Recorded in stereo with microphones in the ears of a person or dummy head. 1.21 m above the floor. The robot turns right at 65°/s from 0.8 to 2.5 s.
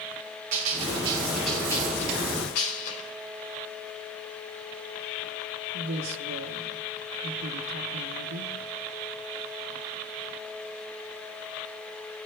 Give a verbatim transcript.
This will complete talking.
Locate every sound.
0.5 s a gunshot: 40° right, 2 m; by 3.2 s 70° left, 2 m
5.7 s a woman speaking: 85° right, 0.9 m